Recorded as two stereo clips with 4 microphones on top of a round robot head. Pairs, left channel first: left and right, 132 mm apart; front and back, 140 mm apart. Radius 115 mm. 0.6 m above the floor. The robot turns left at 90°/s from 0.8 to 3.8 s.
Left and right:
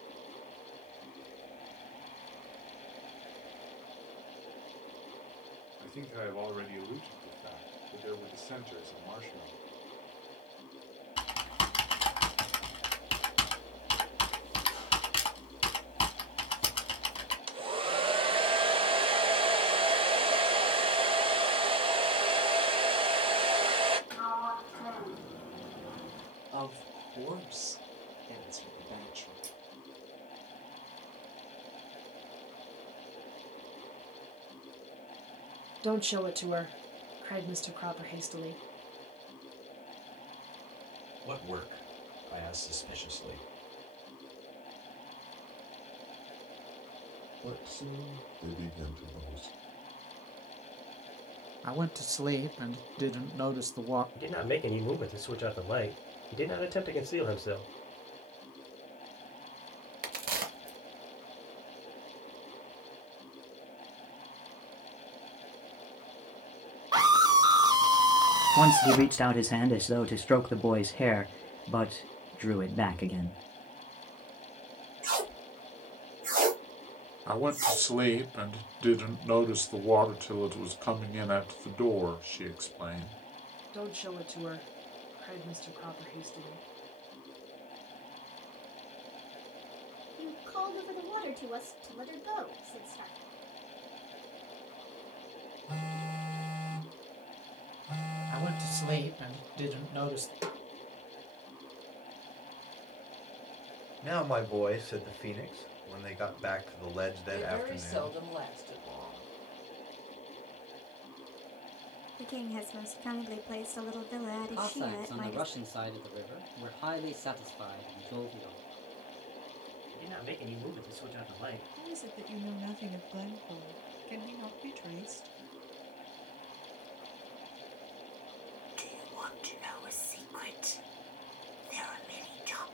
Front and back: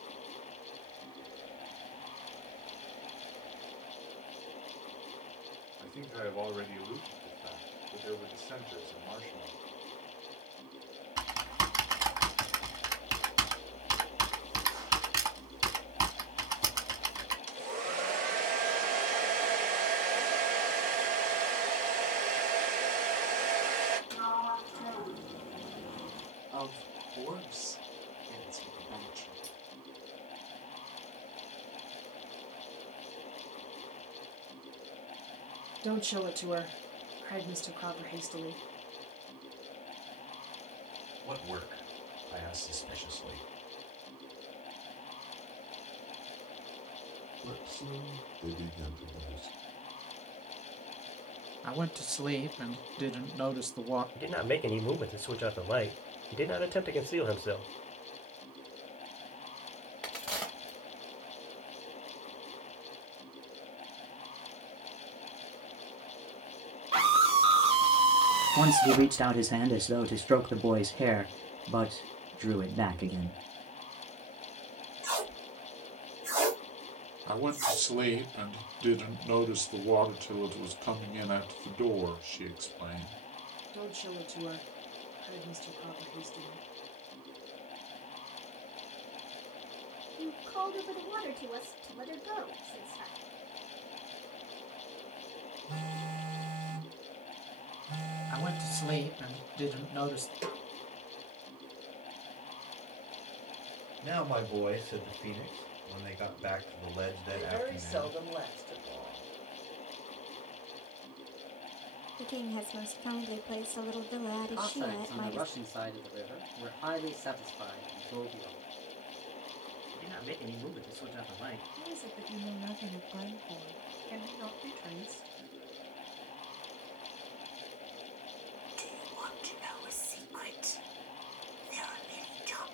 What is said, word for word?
I think I have already alluded to the fact that there were dissenters in Marshmallow. Of course, answered the Bachelor. Don't show it to her, cried Mister Cropper hastily. What work? I asked suspiciously. But soon they began to notice. I went to sleep and didn't notice the walk. He did not make any movement to switch out the light. He did not attempt to conceal himself. Once he reached out his hand as though to stroke the boy's hair, but drew it back again. I went to sleep and didn't notice the water till it was coming in at the door, she explained. Don't show it to her, cried Mister Cropper hastily. You called over the water to us to let her go, said Stark. I went to sleep and didn't notice. Now, my boy, said the Phoenix, when they got back to the ledge that afternoon. They very seldom lasted long. The king has most kindly placed a little villa at Ischia at on the Russian side of the river were highly satisfied and jovial. He did not make any movement to switch out the light. How is it that you know nothing of Glencore? Can he not be traced? Do you want to know a secret? There are many top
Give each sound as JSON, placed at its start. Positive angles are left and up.
{"t": 5.8, "sound": "a man speaking", "azimuth_deg": -95, "distance_m": 1.6}
{"t": 11.2, "sound": "typing on a keyboard", "azimuth_deg": 125, "distance_m": 1.0}
{"t": 17.5, "sound": "a hair dryer", "azimuth_deg": -145, "distance_m": 0.6}
{"t": 24.1, "sound": "a sliding door", "azimuth_deg": 15, "distance_m": 0.8}
{"t": 26.5, "sound": "a woman speaking", "azimuth_deg": -115, "distance_m": 2.5}
{"t": 29.4, "sound": "scissors", "azimuth_deg": -110, "distance_m": 0.9}
{"t": 35.8, "sound": "a woman speaking", "azimuth_deg": -130, "distance_m": 1.2}
{"t": 41.2, "sound": "a man speaking", "azimuth_deg": -125, "distance_m": 3.0}
{"t": 47.4, "sound": "a man speaking", "azimuth_deg": -130, "distance_m": 2.5}
{"t": 51.6, "sound": "a man speaking", "azimuth_deg": -100, "distance_m": 0.6}
{"t": 54.1, "sound": "a man speaking", "azimuth_deg": 65, "distance_m": 1.0}
{"t": 60.0, "sound": "a crack", "azimuth_deg": -85, "distance_m": 0.8}
{"t": 66.9, "sound": "a scream", "azimuth_deg": -145, "distance_m": 1.1}
{"t": 68.6, "sound": "a man speaking", "azimuth_deg": 160, "distance_m": 0.7}
{"t": 75.0, "sound": "tape being pulled", "azimuth_deg": -105, "distance_m": 1.4}
{"t": 77.3, "sound": "a man speaking", "azimuth_deg": -160, "distance_m": 1.4}
{"t": 83.7, "sound": "a woman speaking", "azimuth_deg": -165, "distance_m": 1.2}
{"t": 90.2, "sound": "a woman speaking", "azimuth_deg": -130, "distance_m": 2.0}
{"t": 95.7, "sound": "a phone buzzing", "azimuth_deg": -170, "distance_m": 2.0}
{"t": 98.3, "sound": "a man speaking", "azimuth_deg": -70, "distance_m": 1.5}
{"t": 100.4, "sound": "a snare drum", "azimuth_deg": -155, "distance_m": 1.5}
{"t": 104.0, "sound": "a man speaking", "azimuth_deg": 180, "distance_m": 2.0}
{"t": 107.3, "sound": "a woman speaking", "azimuth_deg": -110, "distance_m": 2.5}
{"t": 112.2, "sound": "a woman speaking", "azimuth_deg": 30, "distance_m": 0.6}
{"t": 114.4, "sound": "a man speaking", "azimuth_deg": -115, "distance_m": 1.4}
{"t": 119.9, "sound": "a man speaking", "azimuth_deg": -70, "distance_m": 1.8}
{"t": 121.8, "sound": "a woman speaking", "azimuth_deg": -105, "distance_m": 0.9}
{"t": 128.8, "sound": "whispering", "azimuth_deg": -135, "distance_m": 1.2}